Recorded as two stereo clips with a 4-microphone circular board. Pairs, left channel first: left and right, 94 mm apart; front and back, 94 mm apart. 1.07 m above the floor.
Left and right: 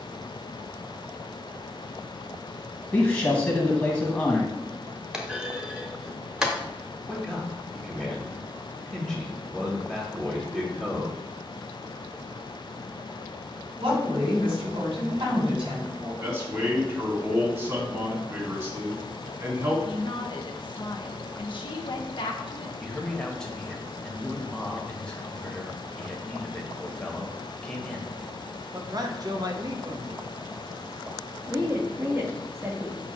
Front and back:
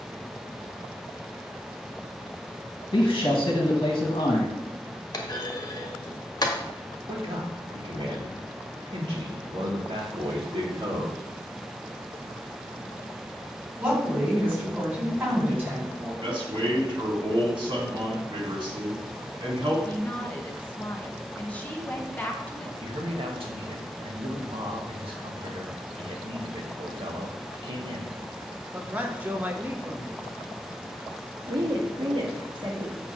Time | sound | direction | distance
2.9 | a man speaking | 25° left | 1.6 m
5.1 | a clunk | 10° right | 1.0 m
7.1 | a man speaking | 170° right | 1.6 m
13.8 | a woman speaking | 110° right | 3.5 m
16.2 | a man speaking | 150° right | 3 m
19.9 | a woman speaking | 70° left | 1.1 m
22.8 | a man speaking | 175° left | 1.6 m
28.7 | a man speaking | 115° right | 0.9 m
31.5 | a woman speaking | 150° right | 1.6 m